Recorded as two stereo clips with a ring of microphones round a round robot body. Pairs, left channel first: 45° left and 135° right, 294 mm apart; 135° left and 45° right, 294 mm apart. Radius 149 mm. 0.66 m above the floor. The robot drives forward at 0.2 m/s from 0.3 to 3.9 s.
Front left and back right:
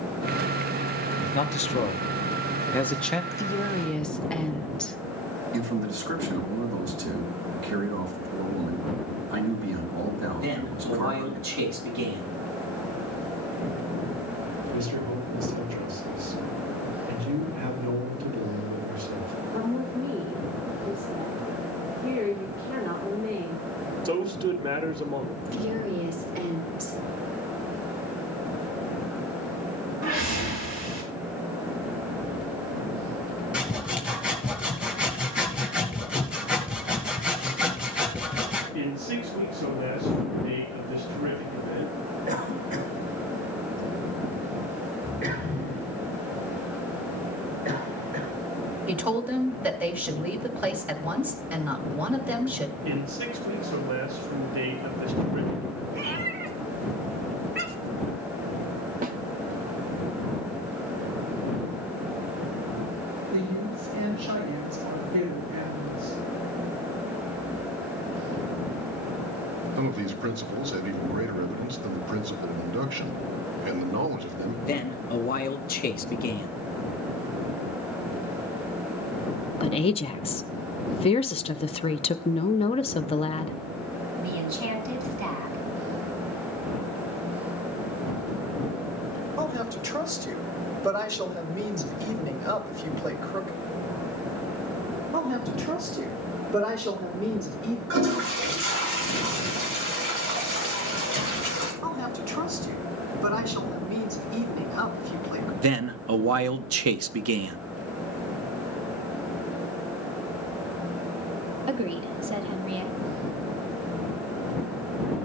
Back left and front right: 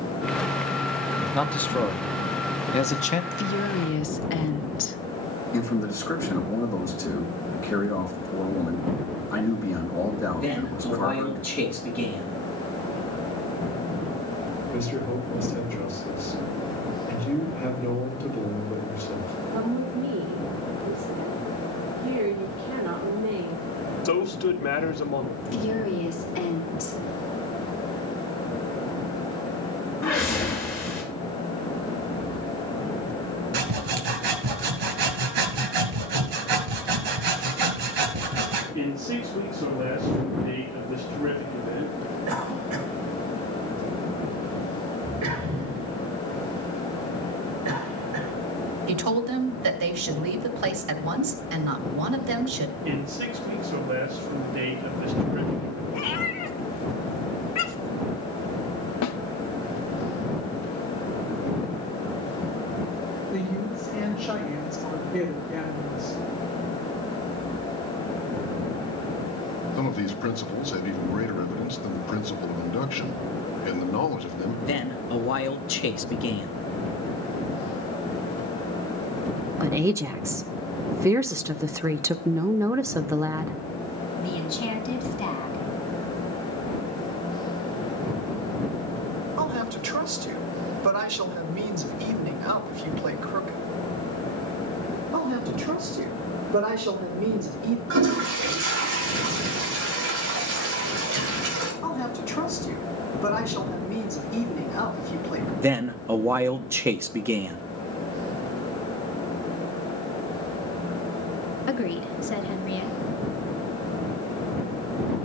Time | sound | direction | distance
1.2 | a man speaking | 45° left | 0.7 m
3.3 | a woman speaking | 115° left | 0.6 m
5.5 | a man speaking | 145° right | 5 m
10.4 | a man speaking | 140° right | 8.5 m
14.7 | a man speaking | 145° right | 7.5 m
19.5 | a woman speaking | 75° right | 2 m
24.1 | a man speaking | 155° left | 2.0 m
25.4 | a woman speaking | 170° left | 1.9 m
30.0 | a whoosh | 145° right | 5.5 m
33.5 | sawing | 50° right | 2.5 m
38.7 | a man speaking | 125° right | 7.5 m
42.3 | a cough | 75° right | 4.5 m
48.9 | a woman speaking | 50° right | 2 m
52.9 | a man speaking | 95° right | 2 m
55.9 | a cat meowing | 170° left | 1.2 m
59.0 | a snare drum | 165° left | 0.5 m
63.3 | a woman speaking | 140° right | 2 m
69.8 | a man speaking | 175° left | 1.8 m
74.7 | a man speaking | 100° left | 1.0 m
79.6 | a woman speaking | 20° left | 0.5 m
84.2 | a woman speaking | 155° right | 6.5 m
89.4 | a woman speaking | 55° right | 2 m
95.1 | a woman speaking | 70° right | 1.8 m
97.9 | a toilet flushing | 85° right | 5 m
101.8 | a woman speaking | 145° right | 7 m
105.6 | a man speaking | 125° right | 0.7 m
111.7 | a woman speaking | 160° left | 1.2 m